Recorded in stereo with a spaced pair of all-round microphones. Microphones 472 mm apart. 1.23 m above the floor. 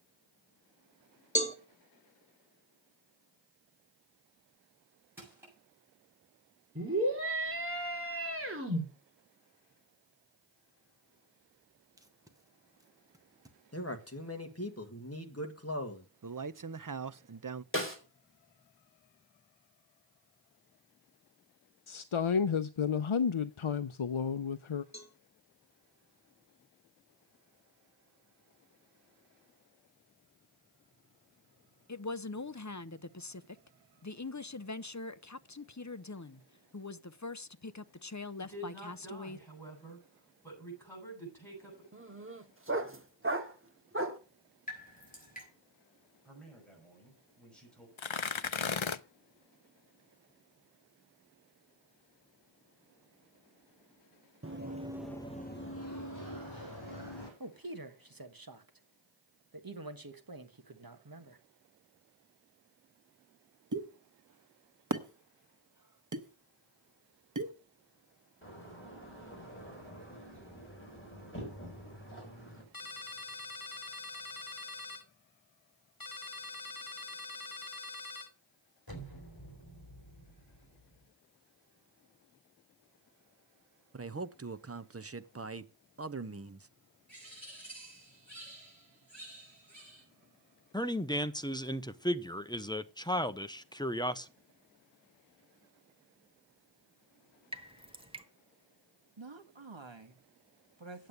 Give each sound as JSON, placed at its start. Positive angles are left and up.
{"t": 1.4, "sound": "a cowbell", "side_deg": 15, "distance_m": 1.1}
{"t": 5.2, "sound": "crushing", "side_deg": -5, "distance_m": 8.0}
{"t": 6.8, "sound": "a scream", "side_deg": -25, "distance_m": 3.0}
{"t": 12.0, "sound": "tape being pulled", "side_deg": -5, "distance_m": 1.3}
{"t": 13.7, "sound": "a man speaking", "side_deg": 30, "distance_m": 1.5}
{"t": 16.2, "sound": "a man speaking", "side_deg": -45, "distance_m": 0.6}
{"t": 17.7, "sound": "a snare drum", "side_deg": 25, "distance_m": 3.0}
{"t": 21.9, "sound": "a woman speaking", "side_deg": 85, "distance_m": 0.6}
{"t": 24.9, "sound": "a cowbell", "side_deg": 35, "distance_m": 1.3}
{"t": 31.9, "sound": "a woman speaking", "side_deg": 40, "distance_m": 0.6}
{"t": 38.4, "sound": "a woman speaking", "side_deg": 5, "distance_m": 9.5}
{"t": 41.9, "sound": "a dog barking", "side_deg": -25, "distance_m": 1.2}
{"t": 44.7, "sound": "dripping", "side_deg": 20, "distance_m": 5.5}
{"t": 46.2, "sound": "a man speaking", "side_deg": 0, "distance_m": 5.5}
{"t": 48.0, "sound": "tearing paper", "side_deg": 75, "distance_m": 0.6}
{"t": 54.4, "sound": "running footsteps", "side_deg": -30, "distance_m": 1.6}
{"t": 57.4, "sound": "a man speaking", "side_deg": -45, "distance_m": 1.4}
{"t": 63.7, "sound": "a pop", "side_deg": -40, "distance_m": 1.0}
{"t": 68.4, "sound": "a door slam", "side_deg": 25, "distance_m": 4.5}
{"t": 72.7, "sound": "a ringtone", "side_deg": 45, "distance_m": 1.2}
{"t": 78.9, "sound": "an explosion", "side_deg": 45, "distance_m": 3.5}
{"t": 83.9, "sound": "a man speaking", "side_deg": -30, "distance_m": 0.6}
{"t": 87.1, "sound": "a bird", "side_deg": 5, "distance_m": 8.5}
{"t": 90.7, "sound": "a man speaking", "side_deg": 10, "distance_m": 0.6}
{"t": 97.5, "sound": "dripping", "side_deg": -10, "distance_m": 1.0}
{"t": 99.2, "sound": "a woman speaking", "side_deg": -65, "distance_m": 1.6}